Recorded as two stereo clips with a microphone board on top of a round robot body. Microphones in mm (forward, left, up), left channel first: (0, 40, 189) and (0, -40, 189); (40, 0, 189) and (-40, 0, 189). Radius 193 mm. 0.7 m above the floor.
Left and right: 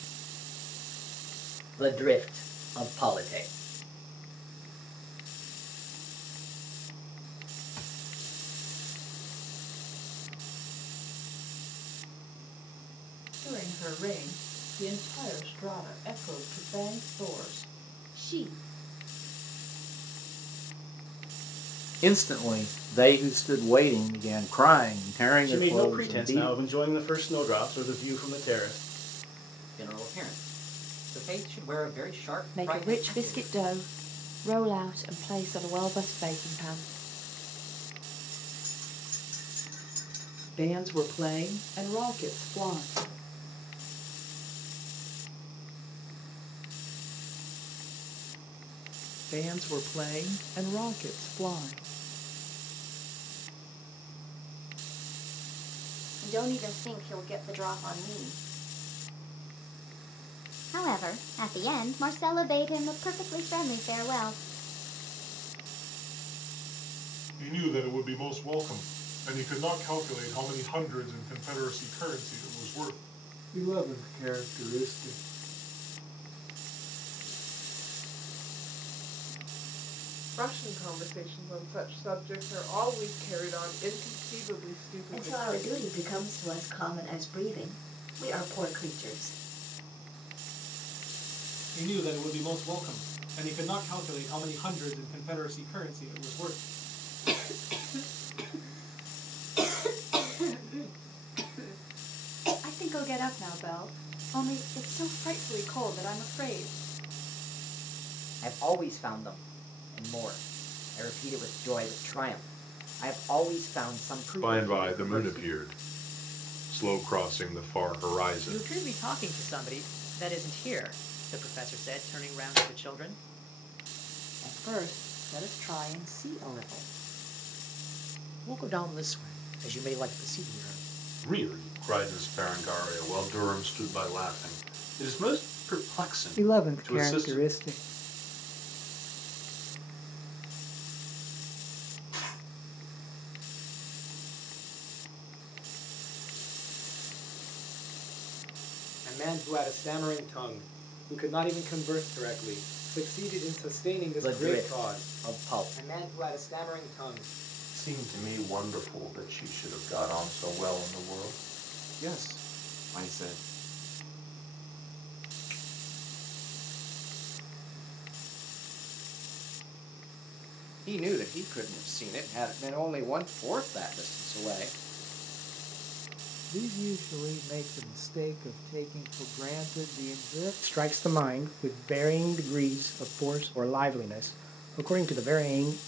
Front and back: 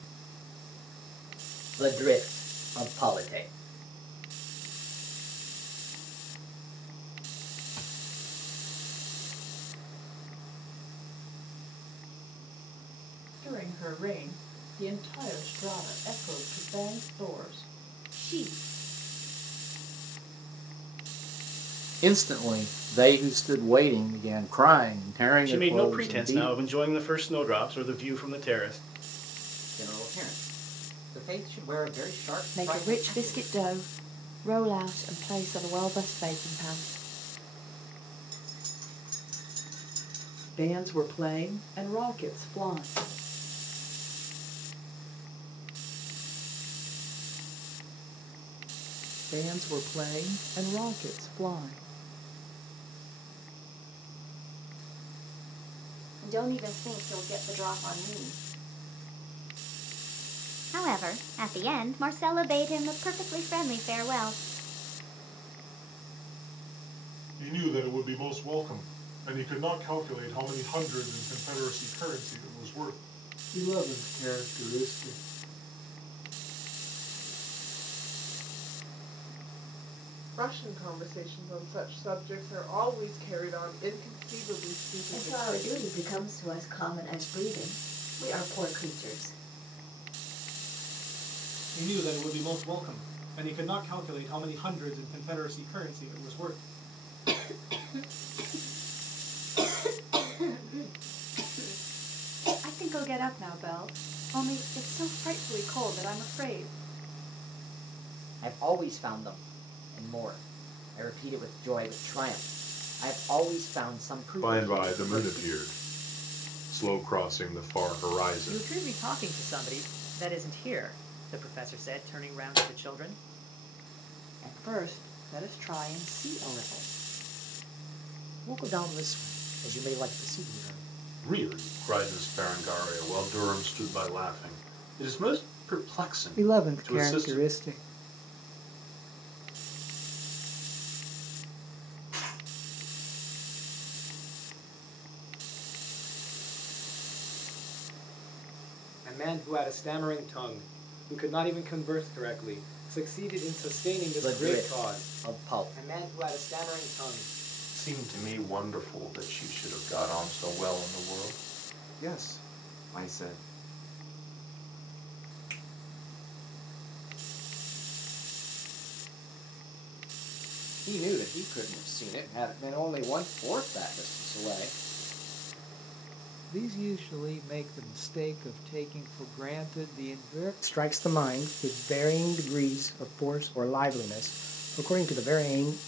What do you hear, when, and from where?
1.8 s a man speaking: 145° left, 1.2 m; by 3.5 s 130° right, 1.0 m
7.8 s a thud: 165° left, 0.7 m
13.4 s a woman speaking: 175° left, 1.9 m
18.1 s a woman speaking: 110° right, 0.6 m
22.0 s a man speaking: 145° left, 0.6 m
25.5 s a man speaking: 85° left, 0.8 m
29.8 s a man speaking: 170° right, 1.4 m
32.5 s a woman speaking: 140° right, 0.7 m
38.3 s cutlery clinking: 160° right, 0.8 m
40.6 s a woman speaking: 30° left, 1.0 m
43.0 s a microwave: 65° right, 0.7 m
49.3 s a woman speaking: 165° left, 0.5 m
56.2 s a woman speaking: 175° right, 1.2 m
60.7 s a woman speaking: 120° left, 0.6 m
67.4 s a man speaking: 170° left, 2.0 m
73.5 s a man speaking: 35° right, 1.0 m
80.4 s a woman speaking: 155° right, 1.1 m
85.1 s a woman speaking: 5° left, 1.3 m
91.8 s a man speaking: 175° left, 2.0 m
97.3 s a cough: 175° right, 1.8 m
102.6 s a woman speaking: 130° left, 1.1 m
108.4 s a man speaking: 155° left, 0.9 m
114.4 s a man speaking: 25° left, 0.8 m
118.5 s a man speaking: 160° left, 0.7 m
122.5 s tearing paper: 10° left, 0.7 m
124.4 s a woman speaking: 135° right, 0.9 m
128.5 s a man speaking: straight behind, 0.6 m
131.2 s a man speaking: 175° left, 1.9 m
136.4 s a man speaking: 140° left, 0.5 m
142.1 s a dropped coin: 110° left, 0.9 m
149.1 s a man speaking: 55° left, 1.0 m
154.2 s a man speaking: 140° right, 0.7 m
155.8 s a man speaking: 135° left, 1.1 m
157.8 s a man speaking: 80° right, 1.5 m
162.0 s a man speaking: 45° right, 0.8 m
165.5 s a finger snap: 140° left, 1.8 m
170.9 s a man speaking: 5° right, 0.7 m
176.5 s a man speaking: 100° right, 0.6 m
180.6 s a man speaking: 35° right, 0.5 m